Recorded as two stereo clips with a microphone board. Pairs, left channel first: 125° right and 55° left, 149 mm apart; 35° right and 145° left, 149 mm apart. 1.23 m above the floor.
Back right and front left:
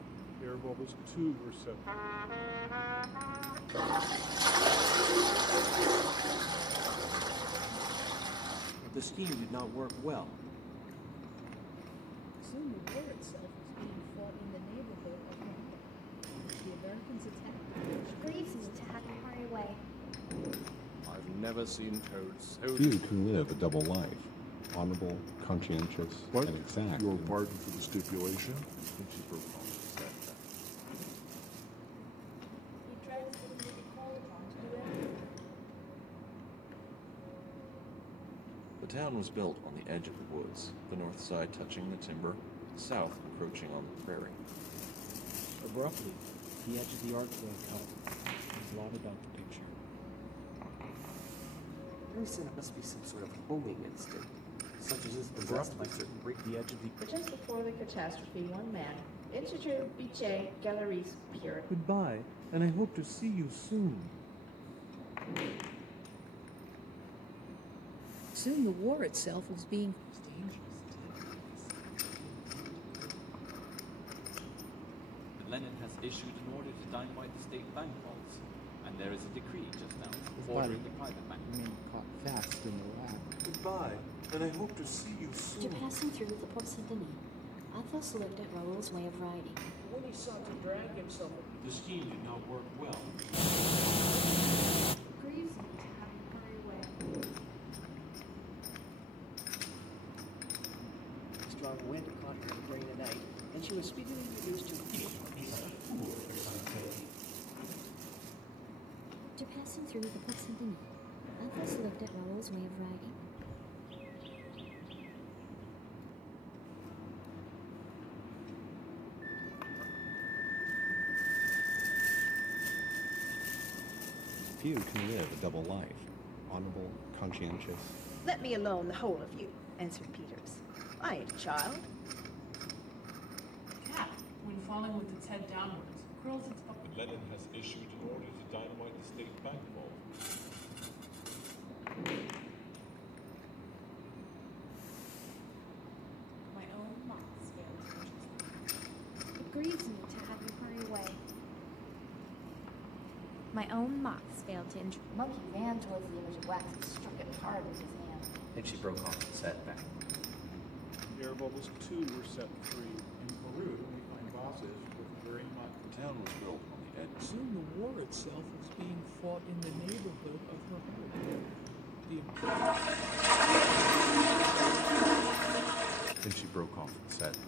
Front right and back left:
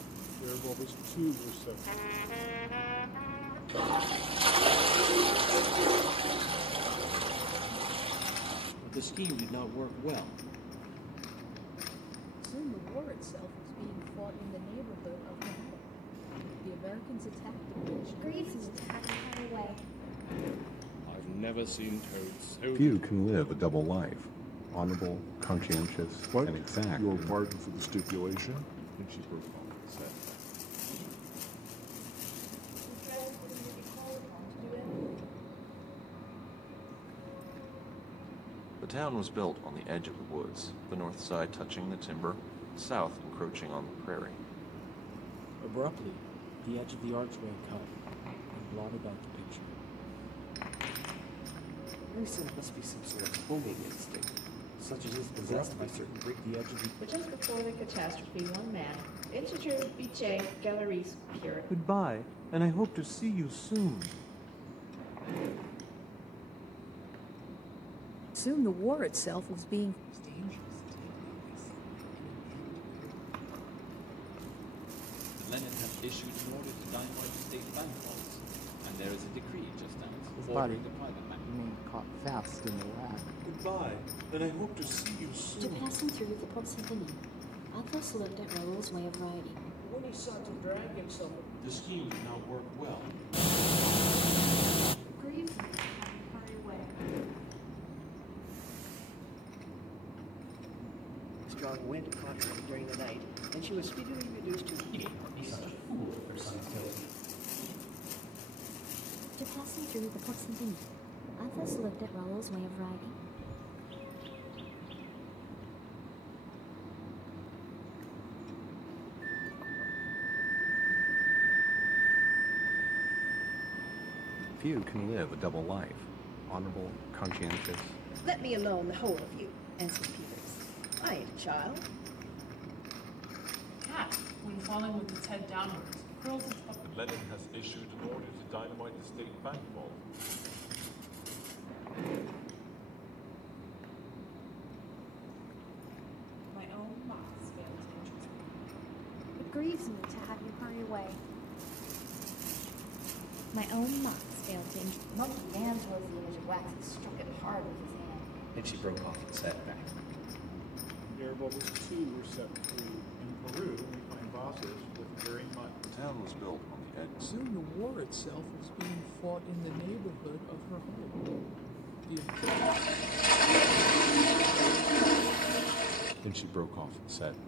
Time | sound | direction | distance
0.4 | a man speaking | 15° right | 0.7 m
1.9 | a trumpet | 10° right | 1.4 m
3.7 | a toilet flushing | 110° left | 0.6 m
8.8 | a man speaking | 15° right | 1.3 m
12.4 | a woman speaking | 115° right | 1.2 m
18.1 | a woman speaking | 125° left | 5.5 m
21.1 | a man speaking | 10° right | 0.9 m
22.8 | a man speaking | 95° right | 0.5 m
26.3 | a man speaking | 100° left | 0.6 m
29.0 | a man speaking | 130° left | 0.9 m
32.9 | a woman speaking | 120° left | 5.5 m
38.8 | a man speaking | 60° left | 1.1 m
45.6 | a man speaking | 95° left | 0.8 m
52.1 | a man speaking | 125° left | 2.5 m
55.3 | a man speaking | 150° left | 1.3 m
57.0 | a woman speaking | 110° left | 5 m
61.7 | a man speaking | 55° left | 0.7 m
68.3 | a woman speaking | 40° left | 0.8 m
70.1 | a woman speaking | straight ahead | 6 m
75.4 | a man speaking | 135° left | 3 m
80.4 | a woman speaking | 75° left | 0.5 m
83.5 | a man speaking | 125° left | 4 m
85.6 | a woman speaking | 20° left | 3.5 m
89.8 | a woman speaking | 15° left | 3.5 m
91.5 | a man speaking | 30° left | 9 m
93.3 | ticking | 80° right | 0.7 m
95.0 | a woman speaking | 75° left | 9 m
101.5 | a man speaking | 175° right | 3 m
104.9 | a man speaking | 95° left | 8.5 m
109.4 | a woman speaking | 70° left | 1.4 m
113.4 | a bird | 145° left | 0.6 m
119.2 | a flute | 55° left | 3 m
124.6 | a man speaking | 70° left | 0.6 m
128.2 | a woman speaking | 150° left | 1.3 m
133.7 | a woman speaking | 55° left | 7 m
136.8 | a man speaking | 160° right | 3.5 m
140.1 | cutlery clinking | 140° left | 3.5 m
146.5 | a woman speaking | 100° left | 7.5 m
149.4 | a woman speaking | 40° left | 1.8 m
153.5 | a woman speaking | 30° right | 1.1 m
155.1 | a woman speaking | 115° left | 7 m
158.6 | a man speaking | 135° left | 4.5 m
161.2 | a man speaking | 150° left | 2.5 m
163.2 | a man speaking | 60° left | 4 m
165.8 | a man speaking | 30° left | 1.9 m
167.2 | a woman speaking | 20° left | 0.9 m
172.4 | a toilet flushing | 15° right | 1.7 m
176.2 | a man speaking | 170° left | 0.8 m